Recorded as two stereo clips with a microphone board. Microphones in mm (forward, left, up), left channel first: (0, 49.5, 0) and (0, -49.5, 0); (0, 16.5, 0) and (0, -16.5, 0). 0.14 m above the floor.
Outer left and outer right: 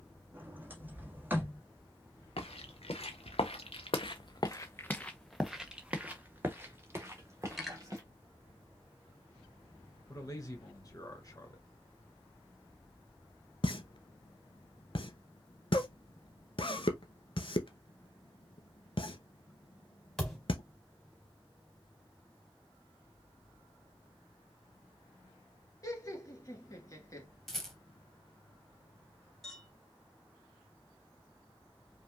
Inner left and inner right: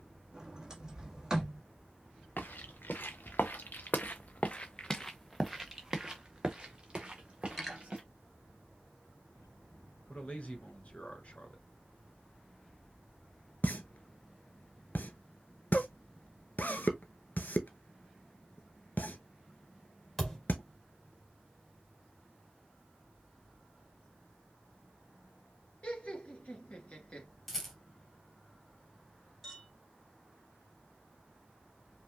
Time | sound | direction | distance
0.3 | a sliding door | 20° right (ahead or behind) | 1.1 m
2.4 | footsteps | 80° left | 1.4 m
7.5 | cutlery clinking | centre (ahead or behind) | 1.5 m
10.1 | a man speaking | 35° left (ahead or behind) | 1.6 m
13.6 | a pop | 60° left (ahead or behind) | 0.7 m
20.2 | a thud | 5° left (ahead or behind) | 2.5 m
25.8 | laughter | 35° left (ahead or behind) | 1.5 m
27.5 | a rattle | centre (ahead or behind) | 2 m
29.4 | a clink | centre (ahead or behind) | 3 m